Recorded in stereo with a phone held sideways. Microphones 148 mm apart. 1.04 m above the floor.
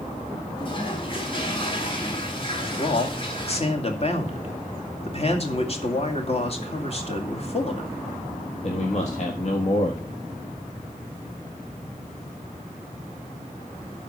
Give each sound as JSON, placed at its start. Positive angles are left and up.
{"t": 0.6, "sound": "a toilet flushing", "side_deg": 35, "distance_m": 2.0}
{"t": 2.6, "sound": "a man speaking", "side_deg": 45, "distance_m": 2.0}
{"t": 8.6, "sound": "a man speaking", "side_deg": 50, "distance_m": 1.5}